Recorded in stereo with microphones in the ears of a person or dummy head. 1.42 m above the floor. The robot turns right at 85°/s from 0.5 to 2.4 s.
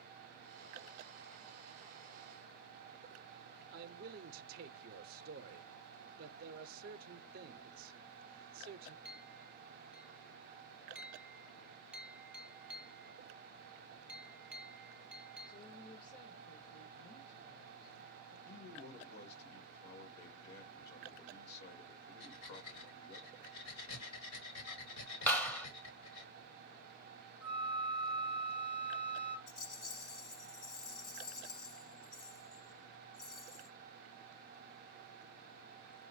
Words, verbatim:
I'm willing to take your story, but there are certain things, certain... So you said you knew what it was to eat flour-baked dampers on the east side of the Korean tropic on the wet.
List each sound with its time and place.
3.7 s a man speaking: 45° right (ahead or behind), 0.6 m
9.1 s a clink: 10° right (ahead or behind), 1.0 m
15.5 s a woman speaking: 50° left (ahead or behind), 1.1 m
18.5 s a man speaking: 60° left (ahead or behind), 1.8 m
22.2 s breathing: 70° left (ahead or behind), 3.5 m
25.3 s a clap: 10° left (ahead or behind), 0.7 m
27.4 s a flute: 75° left (ahead or behind), 1.6 m
29.5 s a rattle: 65° left (ahead or behind), 3.5 m